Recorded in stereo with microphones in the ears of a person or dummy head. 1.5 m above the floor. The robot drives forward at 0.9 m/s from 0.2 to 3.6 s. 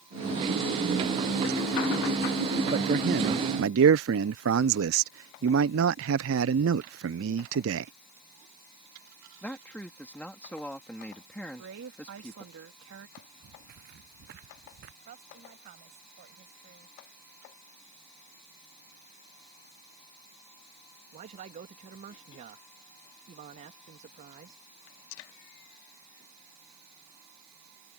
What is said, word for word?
But for him, my dear friend Franz Liszt, you might not have had a note from me today. That truth is not so often made apparent Brave as people. Character. Trust in my promise for history. Why should I go to Chermashnya? Ivan asked in surprise.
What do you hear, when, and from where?
2.7 s a man speaking: 35° right (ahead or behind); by 7.9 s 75° right (ahead or behind)
9.4 s a man speaking: 10° left (ahead or behind)
11.4 s a woman speaking: 75° right (ahead or behind)
13.2 s footsteps: 65° right (ahead or behind); by 14.9 s 60° right (ahead or behind)
15.0 s a woman speaking: 45° right (ahead or behind)
21.1 s a man speaking: 45° right (ahead or behind)